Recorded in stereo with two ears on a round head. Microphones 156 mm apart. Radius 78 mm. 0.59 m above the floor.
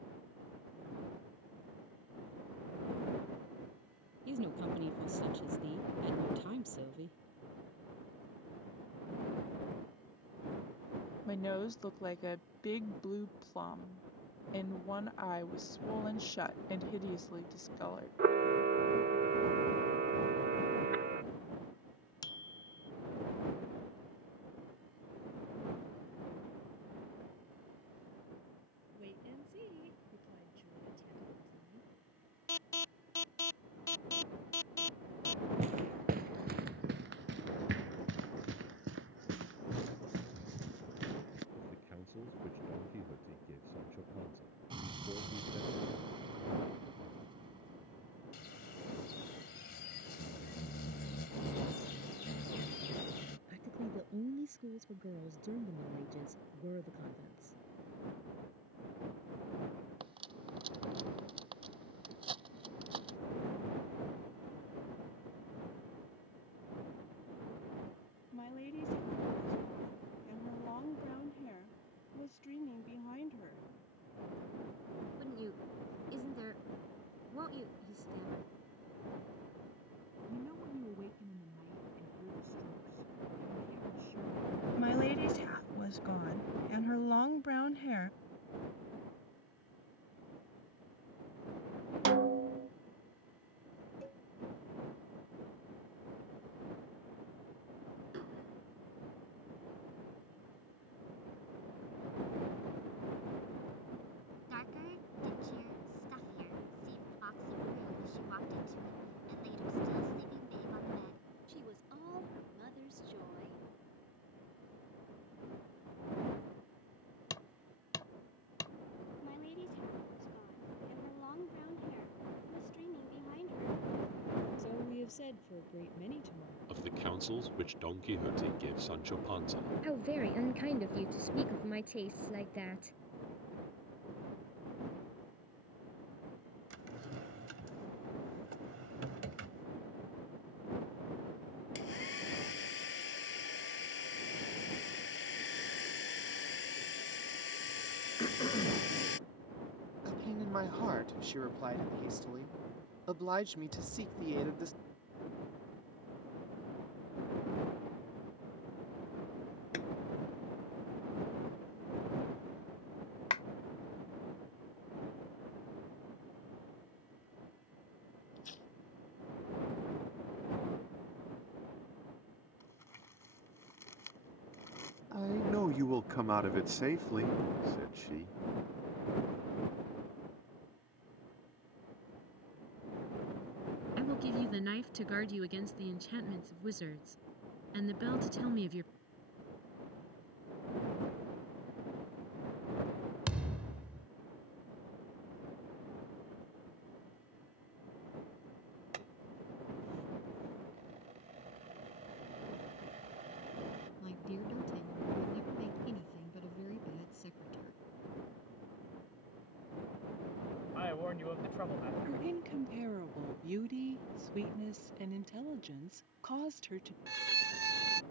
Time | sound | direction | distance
4.3 | a woman speaking | 80° right | ?
11.3 | a woman speaking | 20° left (ahead or behind) | ?
18.2 | a camera shutter | 50° right (ahead or behind) | ?
22.2 | a bicycle bell | 25° left (ahead or behind) | ?
28.9 | a woman speaking | 60° right (ahead or behind) | ?
32.5 | an alarm | 20° left (ahead or behind) | ?
35.6 | footsteps | 40° right (ahead or behind) | ?
41.5 | a man speaking | 15° right (ahead or behind) | ?
44.7 | an explosion | 30° right (ahead or behind) | ?
48.3 | a bird | 60° left (ahead or behind) | ?
53.5 | a woman speaking | 45° right (ahead or behind) | ?
60.0 | cutlery clinking | 30° right (ahead or behind) | ?
68.3 | a woman speaking | 40° left (ahead or behind) | ?
75.2 | a woman speaking | 20° right (ahead or behind) | ?
80.3 | a woman speaking | 15° right (ahead or behind) | ?
84.8 | a woman speaking | 70° left (ahead or behind) | ?
92.0 | a snare drum | 65° right (ahead or behind) | ?
94.0 | a cowbell | centre (ahead or behind) | ?
98.1 | dishes clattering | 80° right | ?
104.5 | a woman speaking | 80° right | ?
111.5 | a woman speaking | 55° right (ahead or behind) | ?
117.3 | hammering | 20° left (ahead or behind) | ?
119.2 | a woman speaking | 45° left (ahead or behind) | ?
124.6 | a woman speaking | 40° left (ahead or behind) | ?
126.7 | a man speaking | 35° right (ahead or behind) | ?
129.8 | a woman speaking | 10° right (ahead or behind) | ?
136.7 | a drawer | 80° right | ?
141.8 | a hair dryer | 75° left (ahead or behind) | ?
148.2 | throat clearing | 25° left (ahead or behind) | ?
150.1 | a man speaking | 25° right (ahead or behind) | ?
153.7 | a thud | 10° right (ahead or behind) | ?
159.7 | boiling | 45° left (ahead or behind) | ?
163.3 | a clap | 35° left (ahead or behind) | ?
168.3 | tearing paper | 45° left (ahead or behind) | ?
172.6 | crumpling | 15° left (ahead or behind) | ?
175.1 | a man speaking | 15° right (ahead or behind) | ?
184.0 | a woman speaking | 60° right (ahead or behind) | ?
193.3 | a thud | 5° right (ahead or behind) | ?
198.9 | boiling | 40° right (ahead or behind) | ?
204.0 | a woman speaking | 40° left (ahead or behind) | ?
210.8 | a man speaking | 10° left (ahead or behind) | ?
212.1 | a woman speaking | 50° right (ahead or behind) | ?
217.1 | a violin | 15° right (ahead or behind) | ?